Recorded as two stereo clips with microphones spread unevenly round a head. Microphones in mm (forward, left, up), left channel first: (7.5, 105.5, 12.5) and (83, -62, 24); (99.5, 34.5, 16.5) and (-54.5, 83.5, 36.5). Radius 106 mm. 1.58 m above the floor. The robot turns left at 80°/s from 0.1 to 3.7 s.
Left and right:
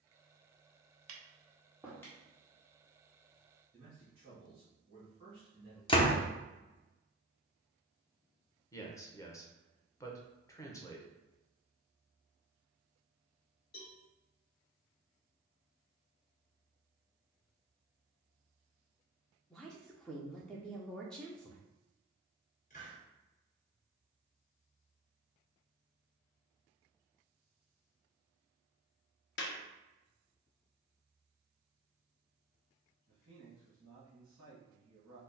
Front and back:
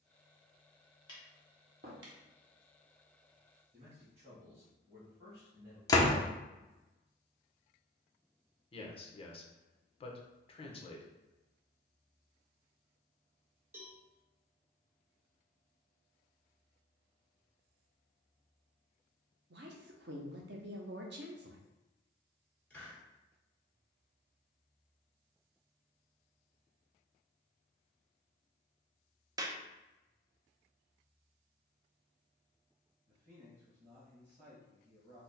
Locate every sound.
1.1 s tapping: 90° right, 0.7 m; by 2.2 s 175° right, 0.7 m
3.7 s a man speaking: 135° right, 1.4 m
5.9 s a door slam: 50° left, 0.8 m
8.7 s a man speaking: 40° left, 1.0 m
13.7 s a cowbell: 90° left, 1.4 m
19.5 s a woman speaking: 160° right, 0.6 m
22.7 s a hiss: 65° left, 1.8 m
29.4 s a clap: 100° left, 0.6 m
33.1 s a man speaking: 135° right, 1.5 m